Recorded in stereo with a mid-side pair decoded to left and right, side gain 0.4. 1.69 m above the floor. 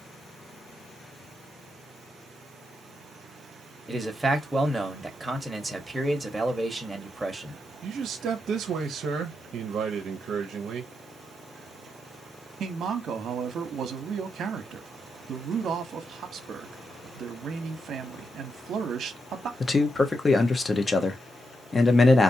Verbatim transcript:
It is a fact well known that continents have periods of elevation and depression. You just step this way, sir, he invited encouragingly. King Manco, however, was a real character. The Rudolph of Habsburg, their reigning family, and flourished about... The two perfectly understood each other, and a minute after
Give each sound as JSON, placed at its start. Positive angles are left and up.
{"t": 3.9, "sound": "a man speaking", "azimuth_deg": -15, "distance_m": 1.3}
{"t": 7.8, "sound": "a man speaking", "azimuth_deg": -65, "distance_m": 0.7}
{"t": 12.6, "sound": "a man speaking", "azimuth_deg": -60, "distance_m": 1.0}
{"t": 19.6, "sound": "a man speaking", "azimuth_deg": 35, "distance_m": 1.0}